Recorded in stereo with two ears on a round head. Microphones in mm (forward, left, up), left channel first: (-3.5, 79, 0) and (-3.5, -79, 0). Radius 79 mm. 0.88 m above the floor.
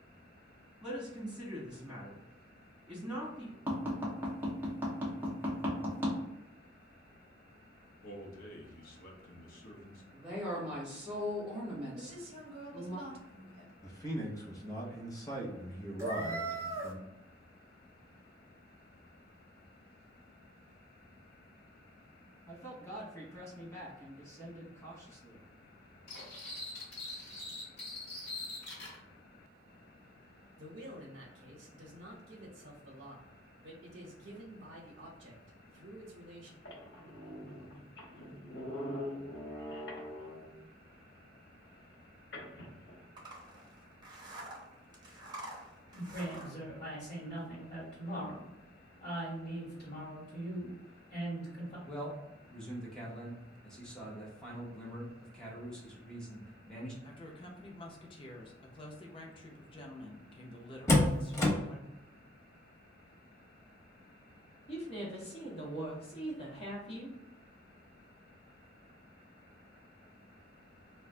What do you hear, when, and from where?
0.8 s a man speaking: 5° right (ahead or behind), 1.8 m
3.7 s tapping: 10° right (ahead or behind), 0.8 m
8.0 s a man speaking: 55° left (ahead or behind), 0.7 m
10.1 s a woman speaking: 5° right (ahead or behind), 1.4 m
12.0 s a woman speaking: 35° right (ahead or behind), 0.8 m
13.8 s a man speaking: 20° left (ahead or behind), 0.8 m
16.0 s a cat meowing: 15° right (ahead or behind), 0.7 m
22.5 s a man speaking: 15° left (ahead or behind), 0.9 m
26.1 s cutlery clinking: 60° left (ahead or behind), 1.4 m
30.6 s a man speaking: 70° right (ahead or behind), 0.7 m
36.6 s a squeak: 65° left (ahead or behind), 1.0 m
43.2 s a zipper: 25° right (ahead or behind), 0.9 m
45.9 s a woman speaking: 35° left (ahead or behind), 1.5 m
51.9 s a man speaking: 5° left (ahead or behind), 0.9 m
57.0 s a woman speaking: 30° left (ahead or behind), 0.6 m
60.9 s a door slam: 15° left (ahead or behind), 0.6 m
64.7 s a woman speaking: 35° left (ahead or behind), 1.0 m